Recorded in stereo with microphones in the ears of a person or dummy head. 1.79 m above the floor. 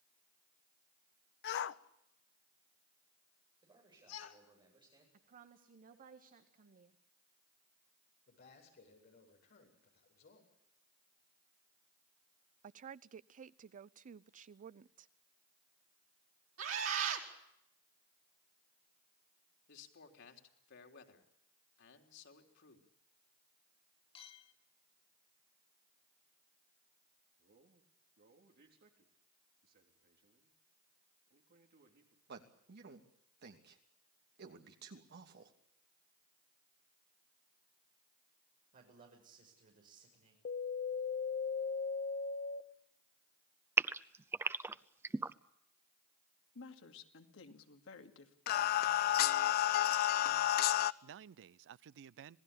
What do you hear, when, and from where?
1.4 s a shout: 55° left (ahead or behind), 0.9 m; by 4.4 s 85° left, 4 m
3.6 s a man speaking: 25° right (ahead or behind), 9 m
5.1 s a woman speaking: 45° right (ahead or behind), 1.7 m
8.3 s a man speaking: 55° left (ahead or behind), 8.5 m
12.6 s a woman speaking: 40° right (ahead or behind), 0.6 m
16.6 s a scream: 80° right, 5 m
19.7 s a man speaking: 70° left (ahead or behind), 3.5 m
24.1 s a clink: 30° left (ahead or behind), 2 m
27.4 s a man speaking: 55° right (ahead or behind), 4 m
32.3 s a man speaking: 55° right (ahead or behind), 3 m
38.7 s a man speaking: 45° right (ahead or behind), 6.5 m
40.5 s an alarm: 45° left (ahead or behind), 1.1 m
43.8 s a gasp: 15° right (ahead or behind), 0.7 m
46.5 s a woman speaking: 75° left (ahead or behind), 2.5 m
48.5 s singing: 50° left (ahead or behind), 0.6 m
51.0 s a man speaking: 70° right (ahead or behind), 0.6 m